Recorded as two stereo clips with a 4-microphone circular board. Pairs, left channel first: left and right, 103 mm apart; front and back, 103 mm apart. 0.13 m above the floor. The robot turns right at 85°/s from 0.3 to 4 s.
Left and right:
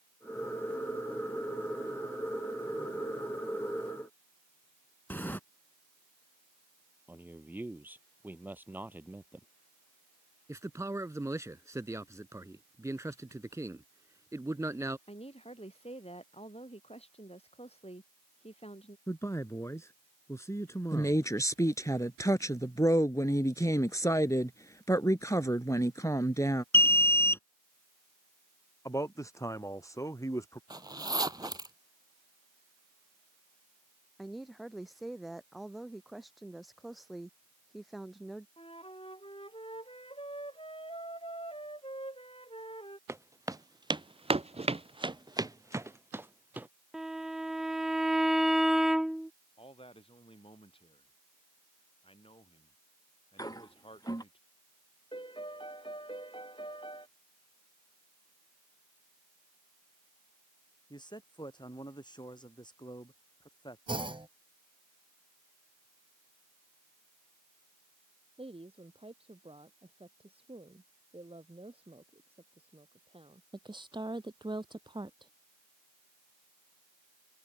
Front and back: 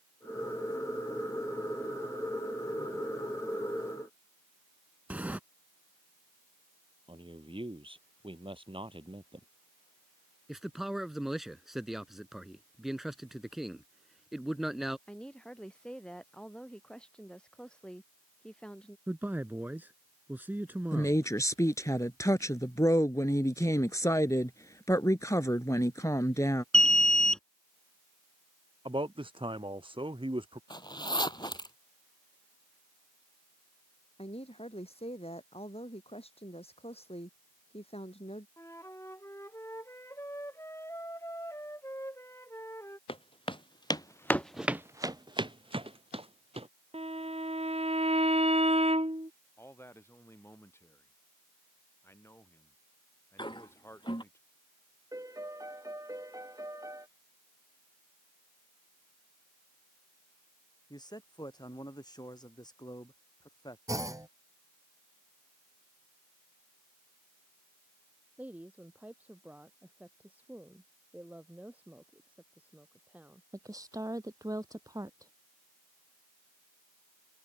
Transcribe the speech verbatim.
On your views, we must not admit them. If the power of the militia, said the opposite party, be entrusted to the king, it would not now... I need hardly say that, although he questioned us closely, he found... Goodbye, boys. We'll see you tomorrow. The major's speech had a touch of the brogue when he became excited, but recovered when he calmed down. About this time also, he was... I need hardly say that, although he questioned us closely, he found no... All that is only momentary. I know him. I know his heart only... You set foot on one of the shores of this globe, perfect. Ladies, when pipes are brought, affect to swoon. They love no smoke except the smoke of town. Like a star that dwelt apart.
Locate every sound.
5.1 s a sliding door: 125° left
7.1 s a man speaking: 160° right
10.5 s a man speaking: 95° right
15.1 s a woman speaking: 80° left
19.1 s a man speaking: 125° left
20.9 s a woman speaking: 45° left
26.7 s an alarm: 75° left
28.9 s a man speaking: 150° left
30.7 s a zipper: 40° right
34.2 s a woman speaking: straight ahead
38.6 s a flute: 65° left
43.1 s footsteps: 25° right; by 46.7 s 160° right
46.9 s a violin: 175° right
49.6 s a man speaking: 65° left
53.4 s a toilet flushing: 40° left
55.1 s a piano: 125° left
60.9 s a man speaking: 45° left
63.9 s a clunk: 125° right
68.4 s a woman speaking: 105° right
73.5 s a woman speaking: 125° right